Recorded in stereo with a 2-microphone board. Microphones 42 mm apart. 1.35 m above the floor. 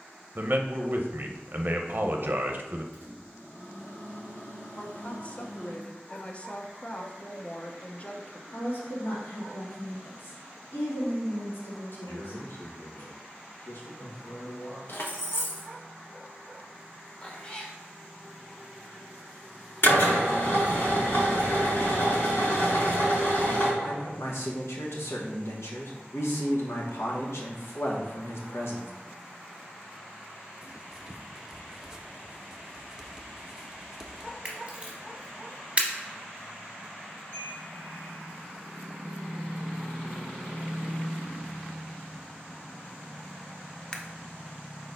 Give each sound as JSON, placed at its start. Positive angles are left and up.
{"t": 0.3, "sound": "a man speaking", "side_deg": -45, "distance_m": 0.7}
{"t": 2.9, "sound": "a microwave", "side_deg": 40, "distance_m": 3.0}
{"t": 4.8, "sound": "a woman speaking", "side_deg": 30, "distance_m": 0.8}
{"t": 8.5, "sound": "a woman speaking", "side_deg": 65, "distance_m": 2.5}
{"t": 12.1, "sound": "a man speaking", "side_deg": 65, "distance_m": 2.0}
{"t": 14.9, "sound": "keys jangling", "side_deg": 60, "distance_m": 1.0}
{"t": 17.2, "sound": "a cat meowing", "side_deg": 25, "distance_m": 1.1}
{"t": 19.8, "sound": "a drill", "side_deg": 70, "distance_m": 2.5}
{"t": 23.8, "sound": "a man speaking", "side_deg": 85, "distance_m": 1.5}
{"t": 30.6, "sound": "writing", "side_deg": -15, "distance_m": 0.6}
{"t": 34.5, "sound": "a camera shutter", "side_deg": -25, "distance_m": 2.0}
{"t": 37.3, "sound": "a chime", "side_deg": 55, "distance_m": 3.0}
{"t": 43.9, "sound": "a camera shutter", "side_deg": 20, "distance_m": 0.7}